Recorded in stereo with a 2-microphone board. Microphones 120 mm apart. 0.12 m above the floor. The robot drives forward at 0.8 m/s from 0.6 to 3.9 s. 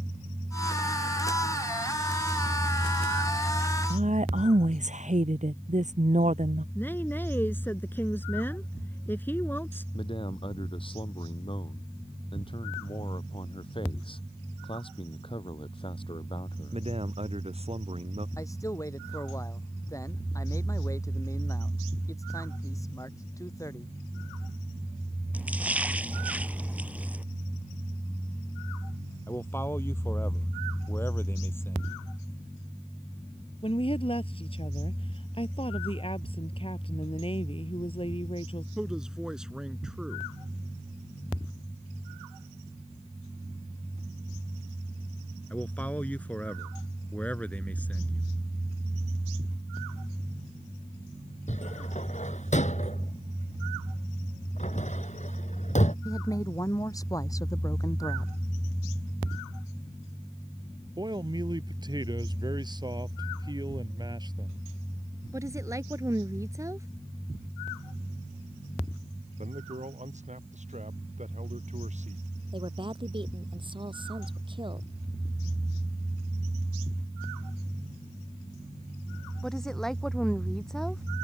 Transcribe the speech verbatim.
I always hated it, this northern... Nay, nay, said the king's men. If he won't... Madame uttered a slumbering moan, and turned more upon her face, clasping the coverlet faster about her. Madame uttered a slumbering moan. I still waited for a while. Then, I made my way to the main lounge. Its timepiece marked two thirty. I will follow you forever, wherever they may send you. When we had left each other, I thought of the absent captain in the Navy who was Lady Rachel's... Hoda's voice rang true. I will follow you forever, wherever they may send you. He had made one more splice with the broken thread. Boil mealy potatoes very soft, peel and mash them. What is it like what one reads of? Then the girl unsnapped the strap that held her to her seat. They were badly beaten and Saul's sons were killed. What is it like what one reads of?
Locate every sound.
3.9 s a woman speaking: 75° right (ahead or behind)
6.8 s a woman speaking: 15° left (ahead or behind)
9.9 s a man speaking: 45° left (ahead or behind)
16.7 s a man speaking: 55° right (ahead or behind)
18.4 s a man speaking: 25° left (ahead or behind)
25.3 s a splash: 10° right (ahead or behind)
29.3 s a man speaking: 20° left (ahead or behind)
33.6 s a woman speaking: 50° left (ahead or behind)
38.8 s a woman speaking: 5° right (ahead or behind)
45.5 s a man speaking: 10° left (ahead or behind)
51.5 s a cupboard door: 75° left (ahead or behind)
56.0 s a woman speaking: 30° left (ahead or behind)
61.0 s a man speaking: 35° right (ahead or behind)
65.3 s a woman speaking: 25° right (ahead or behind)
69.4 s a man speaking: 75° right (ahead or behind)
72.5 s a woman speaking: 45° right (ahead or behind)
79.4 s a woman speaking: 5° left (ahead or behind)